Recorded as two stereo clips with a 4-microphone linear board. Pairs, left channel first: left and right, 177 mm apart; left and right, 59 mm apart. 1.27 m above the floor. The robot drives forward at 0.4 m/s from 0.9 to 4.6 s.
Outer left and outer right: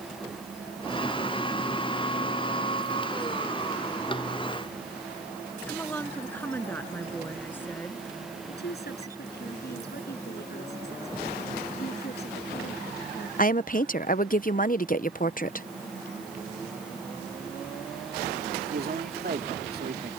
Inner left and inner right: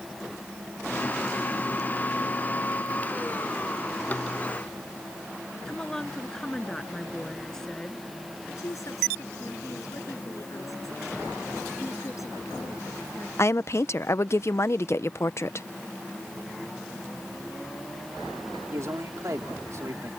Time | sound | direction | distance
5.7 | a woman speaking | 10° left (ahead or behind) | ?
8.5 | a woman speaking | 65° left (ahead or behind) | ?
13.4 | a woman speaking | 50° left (ahead or behind) | ?
18.7 | a man speaking | 60° right (ahead or behind) | ?